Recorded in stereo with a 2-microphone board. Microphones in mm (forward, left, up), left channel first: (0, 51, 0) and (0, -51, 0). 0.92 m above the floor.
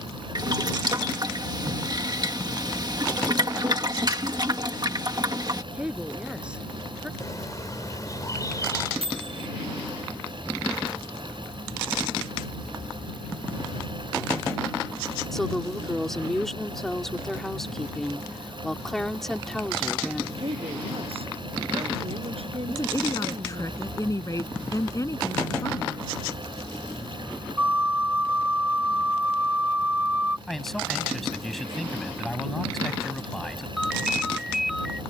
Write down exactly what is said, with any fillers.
Cable, yes. Perfect. So the little girls amused themselves with their housekeeping, while Clarence and Towser ran cable, yes. It's an idiotic trick at any rate, and anything is fun. I am so anxious that you should think of it that I will not expect your reply till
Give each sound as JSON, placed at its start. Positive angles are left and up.
{"t": 0.3, "sound": "boiling", "side_deg": -45}
{"t": 5.7, "sound": "a woman speaking", "side_deg": -10}
{"t": 7.2, "sound": "a bird", "side_deg": 35}
{"t": 9.0, "sound": "a microwave", "side_deg": -85}
{"t": 15.3, "sound": "a woman speaking", "side_deg": 5}
{"t": 20.4, "sound": "a woman speaking", "side_deg": -75}
{"t": 22.7, "sound": "a woman speaking", "side_deg": 35}
{"t": 27.6, "sound": "a flute", "side_deg": -15}
{"t": 30.5, "sound": "a man speaking", "side_deg": 0}
{"t": 33.8, "sound": "a ringtone", "side_deg": -5}